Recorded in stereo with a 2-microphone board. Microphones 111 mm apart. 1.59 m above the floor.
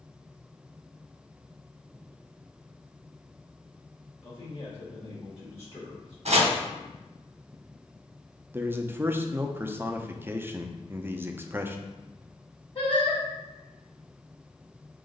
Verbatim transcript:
Nothing yet had been able to disturb his peace. There is at first no personification in these expressions.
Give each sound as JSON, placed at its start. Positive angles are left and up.
{"t": 4.2, "sound": "a man speaking", "side_deg": 60, "distance_m": 3.0}
{"t": 6.2, "sound": "chopping", "side_deg": -80, "distance_m": 1.3}
{"t": 8.5, "sound": "a man speaking", "side_deg": -20, "distance_m": 0.7}
{"t": 12.8, "sound": "singing", "side_deg": 60, "distance_m": 2.5}